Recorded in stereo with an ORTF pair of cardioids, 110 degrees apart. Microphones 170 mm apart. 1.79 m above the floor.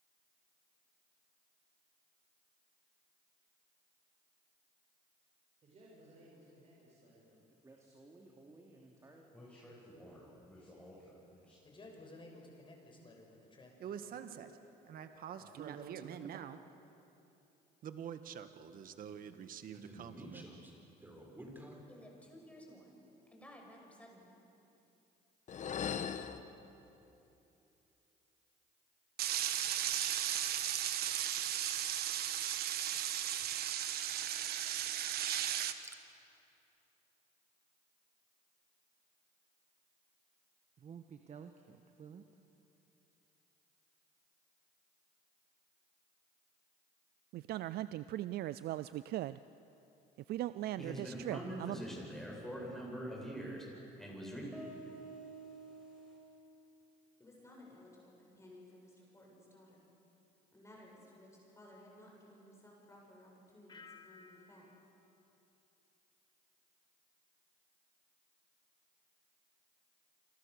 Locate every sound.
5.6 s a man speaking: 40° right, 7.5 m
7.5 s a man speaking: 20° right, 3 m
9.3 s a man speaking: 5° left, 7 m
11.6 s a man speaking: 30° left, 6.5 m
13.8 s a man speaking: 60° right, 1.8 m
15.4 s a man speaking: 60° right, 1.7 m
17.8 s a man speaking: 55° right, 1.7 m
19.7 s a man speaking: 10° right, 7 m
21.9 s a woman speaking: 5° left, 6.5 m
25.5 s a whoosh: 50° left, 1.3 m
29.2 s frying: 70° right, 1.4 m
35.8 s dripping: 15° right, 1.3 m
40.8 s a woman speaking: 45° right, 1.4 m
47.3 s a man speaking: 70° right, 0.5 m
50.8 s a man speaking: straight ahead, 8.5 m
54.5 s a piano: straight ahead, 8.5 m
57.2 s a woman speaking: 15° left, 7 m
63.7 s a bell: 25° left, 1.6 m